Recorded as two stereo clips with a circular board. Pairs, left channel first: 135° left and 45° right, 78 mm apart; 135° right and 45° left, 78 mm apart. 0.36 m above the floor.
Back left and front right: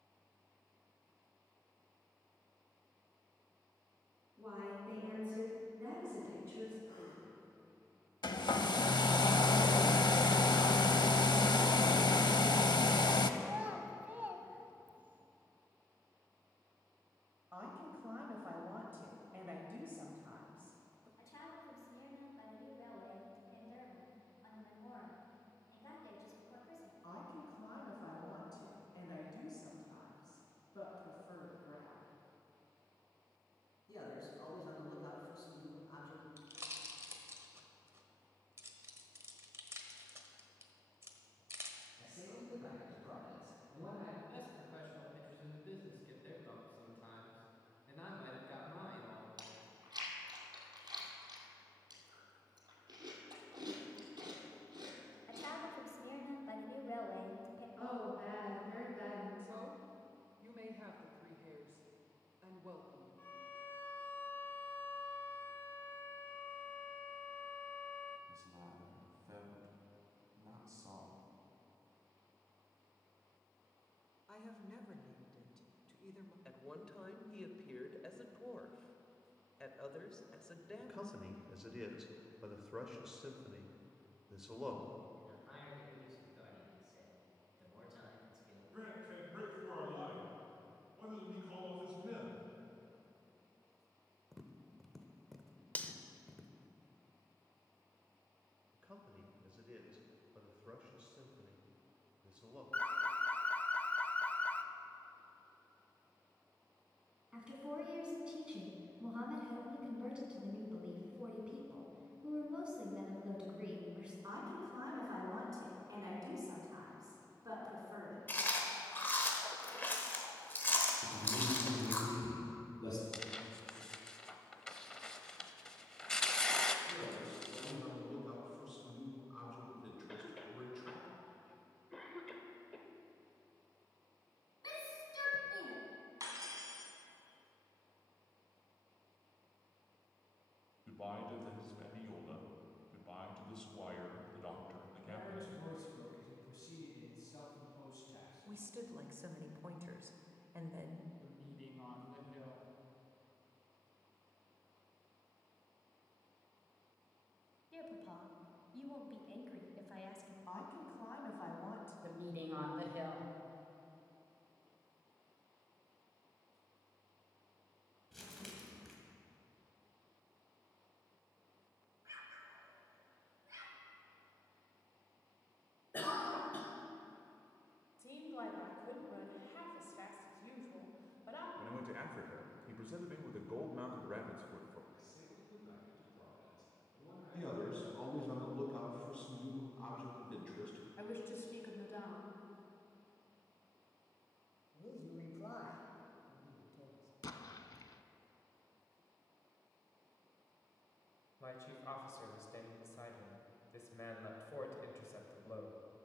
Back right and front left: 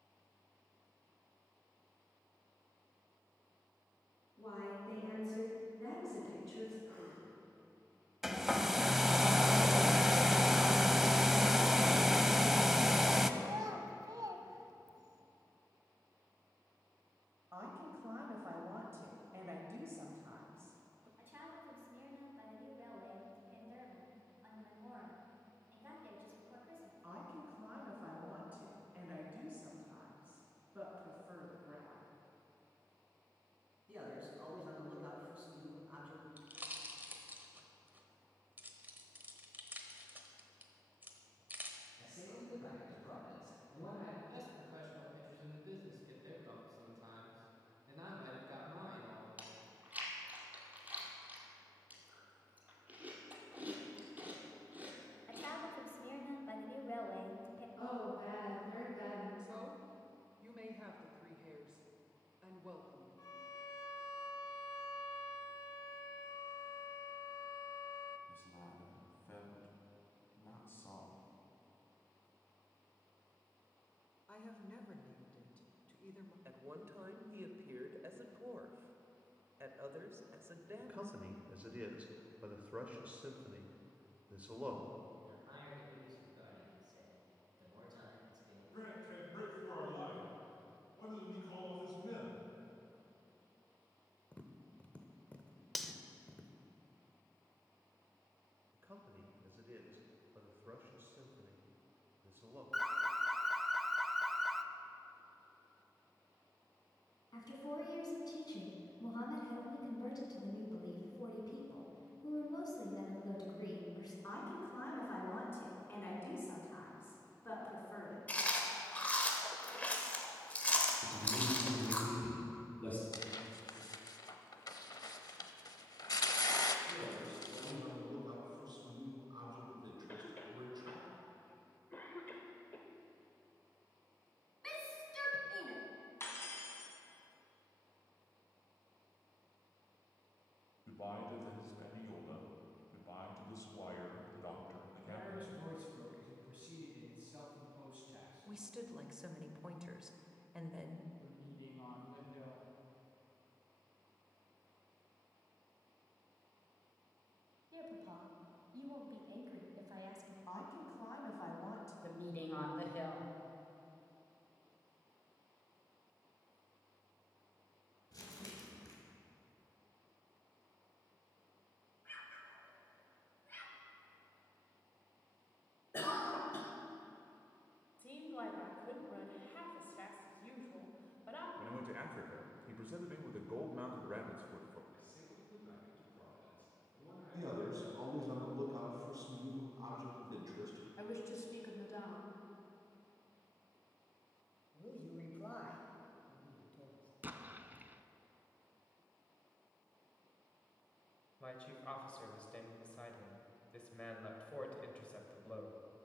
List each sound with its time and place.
4.4 s a woman speaking: 115° right, 4 m; by 6.8 s 95° right, 3.5 m
6.8 s a gasp: 150° left, 4 m
8.2 s a hair dryer: 130° left, 0.5 m
13.4 s a child speaking: 20° left, 1.4 m
17.5 s a woman speaking: 10° left, 1.4 m
21.2 s a woman speaking: 105° left, 2.5 m
27.0 s a woman speaking: 115° left, 4 m
33.9 s a man speaking: 115° left, 3.5 m
36.4 s a pop: 10° right, 1.2 m
42.0 s a man speaking: 105° right, 4 m
44.2 s a man speaking: 70° left, 3 m
49.4 s chewing: 25° right, 2 m
55.3 s a woman speaking: 170° left, 1.6 m
57.8 s a woman speaking: 150° right, 4.5 m
59.4 s a woman speaking: 20° right, 1.0 m
63.2 s a violin: 165° right, 0.6 m
68.3 s a man speaking: 80° right, 2.5 m
74.3 s a woman speaking: 165° right, 1.1 m
76.5 s a woman speaking: 60° left, 0.9 m
80.8 s a man speaking: 25° left, 1.0 m
85.2 s a man speaking: 35° left, 3.5 m
88.7 s a man speaking: 120° right, 4.5 m
94.3 s tapping: 145° right, 0.9 m
95.8 s cutlery clinking: 135° left, 0.7 m
98.7 s a man speaking: 15° left, 1.2 m
102.7 s an alarm: 130° left, 0.6 m
107.3 s a woman speaking: 120° right, 3 m
114.2 s a woman speaking: 80° right, 4 m
118.3 s chewing: 170° left, 1.3 m
121.0 s a man speaking: 155° left, 4 m
123.1 s tearing paper: 145° right, 0.8 m
126.9 s a man speaking: 45° left, 4 m
130.1 s a cough: 145° right, 0.9 m
134.6 s a shout: 145° left, 2.5 m
136.2 s cutlery clinking: 85° right, 1.8 m
140.9 s a man speaking: 150° right, 1.9 m
145.1 s a man speaking: 110° left, 1.9 m
148.4 s a woman speaking: 30° right, 1.1 m
151.2 s a woman speaking: 135° right, 2.5 m
157.7 s a woman speaking: 50° left, 2.0 m
160.5 s a woman speaking: 170° right, 2 m
162.0 s a woman speaking: 90° right, 1.7 m
168.1 s crumpling: 140° right, 2.5 m
172.1 s an explosion: 80° right, 1.2 m
175.9 s a cough: 175° right, 1.6 m
178.0 s a woman speaking: 165° left, 1.9 m
181.6 s a man speaking: straight ahead, 0.9 m
184.9 s a man speaking: 155° left, 4 m
187.3 s a man speaking: 60° left, 3 m
191.0 s a woman speaking: 175° right, 1.9 m
194.7 s a man speaking: 160° left, 1.7 m
197.2 s an explosion: 105° left, 0.5 m
201.4 s a man speaking: 160° left, 1.4 m